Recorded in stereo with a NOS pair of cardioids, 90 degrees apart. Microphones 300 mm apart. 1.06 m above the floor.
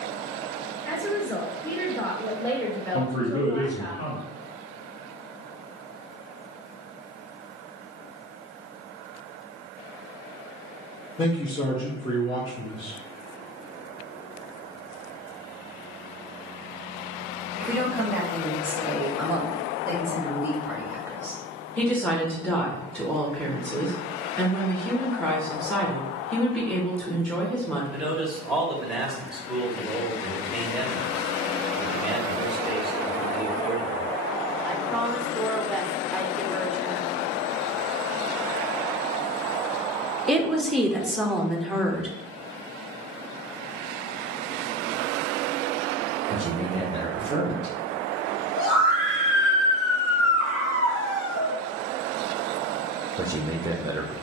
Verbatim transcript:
As a result, Peter Dot would later develop into a laptop. Thank you, Sergeant, for your watchfulness. If we don't come back in the next day, I'm up. They can send a relief party after us. He decided to die, to all appearances, and when the human cries subsided, he would be able to enjoy his money. Notice all the monastic schools are over in the pandemic. And her space will be afforded. I promised Laura West I'd give her a chance. It was he that Solomon heard. But you may get better preferment. But you may get better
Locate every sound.
0.8 s a woman speaking: 10° left, 1.9 m
2.9 s a man speaking: 60° left, 1.7 m
11.2 s a man speaking: 15° left, 1.0 m
17.6 s a woman speaking: 5° right, 1.6 m
21.8 s a woman speaking: 5° left, 1.4 m
27.9 s a man speaking: straight ahead, 1.9 m
34.6 s a woman speaking: straight ahead, 1.0 m
40.3 s a woman speaking: straight ahead, 0.8 m
46.3 s a man speaking: 20° right, 1.8 m
48.6 s a scream: 35° left, 1.0 m
53.2 s a man speaking: 10° right, 0.7 m